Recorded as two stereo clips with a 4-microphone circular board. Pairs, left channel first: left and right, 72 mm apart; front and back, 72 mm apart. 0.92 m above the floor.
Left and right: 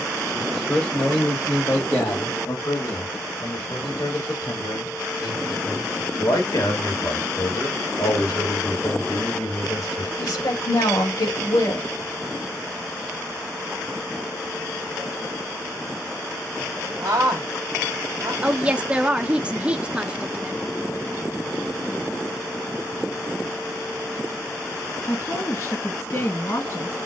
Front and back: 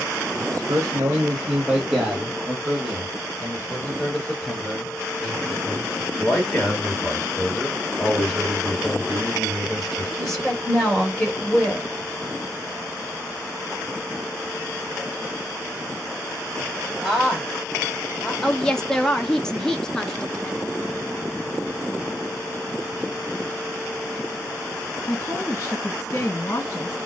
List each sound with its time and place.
0.3 s a man speaking: 175° left, 1.0 m; by 6.1 s 70° left, 3.5 m
6.2 s a man speaking: 85° left, 2 m
10.2 s a woman speaking: 80° left, 2.5 m
17.0 s a woman speaking: 90° right, 1.3 m
18.4 s a woman speaking: 55° right, 0.5 m
25.1 s a woman speaking: 50° left, 1.4 m